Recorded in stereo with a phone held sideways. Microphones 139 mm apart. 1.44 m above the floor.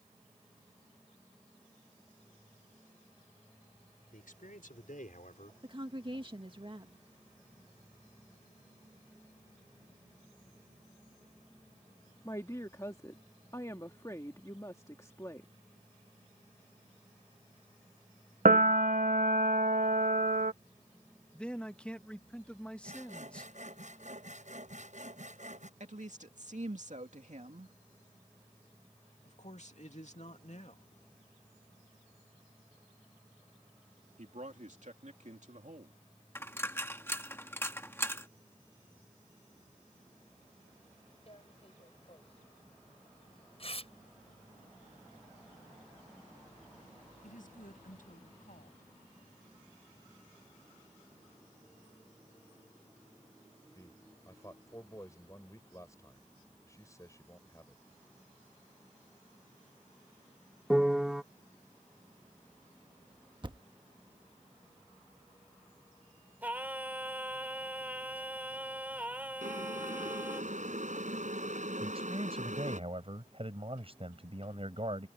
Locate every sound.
4.1 s a man speaking: 80° left; by 5.5 s 70° left (ahead or behind)
5.6 s a woman speaking: 40° right (ahead or behind)
12.2 s a woman speaking: 25° left (ahead or behind)
18.4 s a piano: 80° right
21.3 s a man speaking: 10° left (ahead or behind)
22.8 s sawing: 60° right (ahead or behind)
25.8 s a woman speaking: 60° right (ahead or behind)
29.2 s a man speaking: 55° left (ahead or behind)
34.2 s a man speaking: 60° right (ahead or behind)
36.4 s a dropped coin: 15° left (ahead or behind)
41.3 s tearing paper: 45° left (ahead or behind)
47.2 s a woman speaking: 70° left (ahead or behind)
53.8 s a man speaking: 20° left (ahead or behind)
60.7 s a piano: 5° right (ahead or behind)
63.4 s a thud: 35° right (ahead or behind)
66.4 s singing: 10° right (ahead or behind)
69.4 s boiling: 60° right (ahead or behind)
71.8 s a man speaking: 45° right (ahead or behind)